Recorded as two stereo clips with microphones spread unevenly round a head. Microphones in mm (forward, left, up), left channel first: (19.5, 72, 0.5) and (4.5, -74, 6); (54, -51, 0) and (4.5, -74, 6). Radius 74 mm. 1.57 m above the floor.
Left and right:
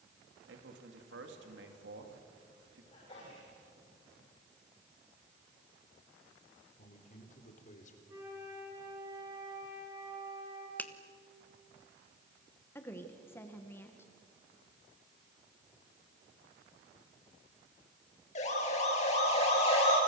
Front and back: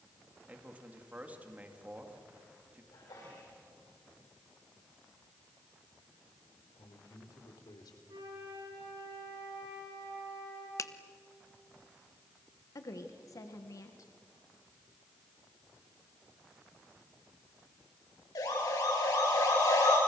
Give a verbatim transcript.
April twenty-first to May fourth. Agreed, said Henriette.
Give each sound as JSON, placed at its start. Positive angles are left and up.
{"t": 0.5, "sound": "a man speaking", "azimuth_deg": -90, "distance_m": 3.0}
{"t": 2.9, "sound": "a sneeze", "azimuth_deg": 30, "distance_m": 6.5}
{"t": 6.8, "sound": "a man speaking", "azimuth_deg": 45, "distance_m": 4.0}
{"t": 8.1, "sound": "a flute", "azimuth_deg": -165, "distance_m": 6.0}
{"t": 10.8, "sound": "a finger snap", "azimuth_deg": 5, "distance_m": 1.2}
{"t": 12.8, "sound": "a woman speaking", "azimuth_deg": 10, "distance_m": 1.7}
{"t": 18.4, "sound": "a siren", "azimuth_deg": 40, "distance_m": 7.0}